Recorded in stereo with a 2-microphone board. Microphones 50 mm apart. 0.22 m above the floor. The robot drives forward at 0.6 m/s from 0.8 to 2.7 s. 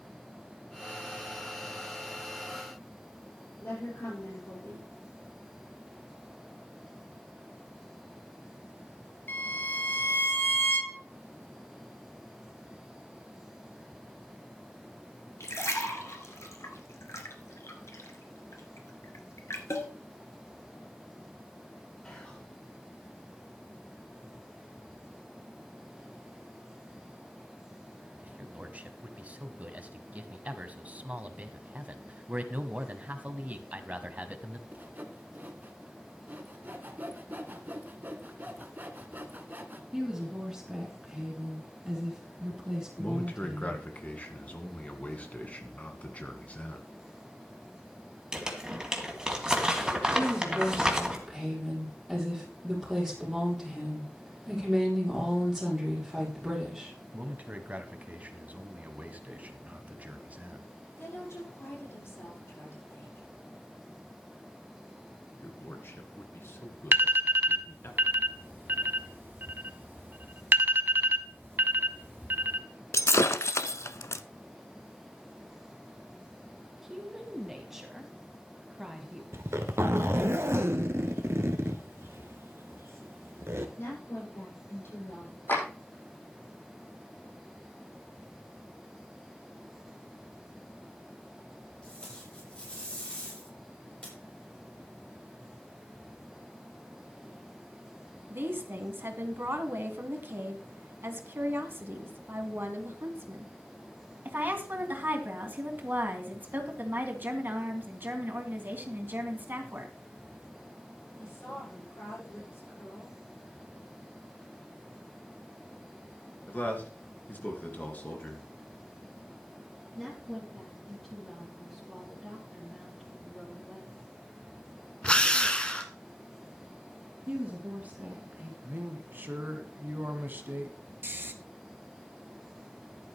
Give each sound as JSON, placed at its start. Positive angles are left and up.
{"t": 3.6, "sound": "a woman speaking", "side_deg": 45, "distance_m": 6.0}
{"t": 9.3, "sound": "a violin", "side_deg": 45, "distance_m": 1.2}
{"t": 15.4, "sound": "a splash", "side_deg": 70, "distance_m": 1.9}
{"t": 22.0, "sound": "whispering", "side_deg": 20, "distance_m": 2.0}
{"t": 28.2, "sound": "a man speaking", "side_deg": -30, "distance_m": 1.2}
{"t": 34.7, "sound": "sawing", "side_deg": -40, "distance_m": 1.3}
{"t": 39.9, "sound": "a woman speaking", "side_deg": -15, "distance_m": 3.5}
{"t": 43.0, "sound": "a man speaking", "side_deg": 30, "distance_m": 2.0}
{"t": 48.3, "sound": "crumpling", "side_deg": -15, "distance_m": 2.0}
{"t": 50.2, "sound": "a woman speaking", "side_deg": -5, "distance_m": 7.0}
{"t": 57.1, "sound": "a man speaking", "side_deg": -30, "distance_m": 1.4}
{"t": 61.0, "sound": "a woman speaking", "side_deg": 60, "distance_m": 7.5}
{"t": 65.4, "sound": "a man speaking", "side_deg": 55, "distance_m": 2.0}
{"t": 66.9, "sound": "an alarm", "side_deg": -45, "distance_m": 1.0}
{"t": 72.9, "sound": "breaking glass", "side_deg": 70, "distance_m": 0.5}
{"t": 76.8, "sound": "a woman speaking", "side_deg": -10, "distance_m": 1.3}
{"t": 79.3, "sound": "a zipper", "side_deg": -60, "distance_m": 1.3}
{"t": 83.8, "sound": "a woman speaking", "side_deg": 60, "distance_m": 8.0}
{"t": 85.5, "sound": "a clap", "side_deg": 45, "distance_m": 7.5}
{"t": 91.8, "sound": "tape being pulled", "side_deg": 20, "distance_m": 8.5}
{"t": 98.3, "sound": "a woman speaking", "side_deg": -50, "distance_m": 1.8}
{"t": 104.2, "sound": "a woman speaking", "side_deg": -40, "distance_m": 2.5}
{"t": 111.2, "sound": "a woman speaking", "side_deg": 45, "distance_m": 10.0}
{"t": 116.5, "sound": "a man speaking", "side_deg": 35, "distance_m": 3.0}
{"t": 120.0, "sound": "a woman speaking", "side_deg": 5, "distance_m": 3.5}
{"t": 125.0, "sound": "a drill", "side_deg": 20, "distance_m": 1.2}
{"t": 127.3, "sound": "a woman speaking", "side_deg": -30, "distance_m": 3.5}
{"t": 128.6, "sound": "a man speaking", "side_deg": -40, "distance_m": 1.5}
{"t": 131.0, "sound": "snoring", "side_deg": -40, "distance_m": 1.0}